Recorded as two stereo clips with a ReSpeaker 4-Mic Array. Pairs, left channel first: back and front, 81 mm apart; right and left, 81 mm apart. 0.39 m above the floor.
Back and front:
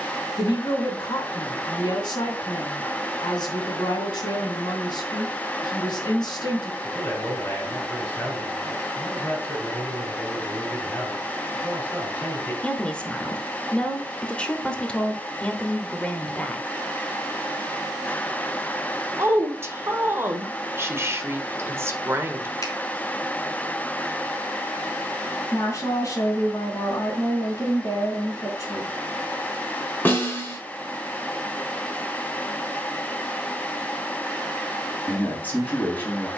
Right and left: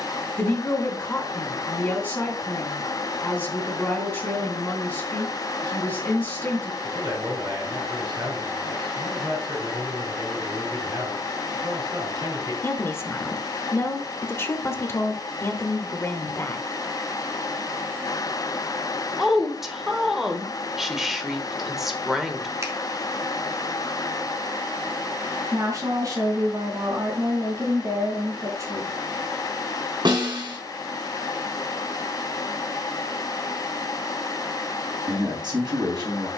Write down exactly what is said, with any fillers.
The Negro had caught me on the outside corner, as with the bridle trailing among his feet, he was instinctively... I know that I am not going to sound it. I'm not certain that anyone would ever believe me now. Well, stop. Tell me. Anthony smiled. No, if the truth must be told, Anthony grinned back. Oh, Tom! She shrieked and sprang. Now shall I show thee why thou art more naked and bare than the fig tree. In that situation,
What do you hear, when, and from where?
0.4 s a woman speaking: 160° right, 3 m
6.8 s a man speaking: 115° left, 4 m
12.6 s a woman speaking: 115° right, 1.1 m
19.2 s a woman speaking: 5° left, 1.3 m
22.6 s a finger snap: 140° left, 3 m
25.5 s a woman speaking: 130° left, 3 m
30.1 s a snare drum: 110° left, 4 m
35.1 s a man speaking: 115° left, 3.5 m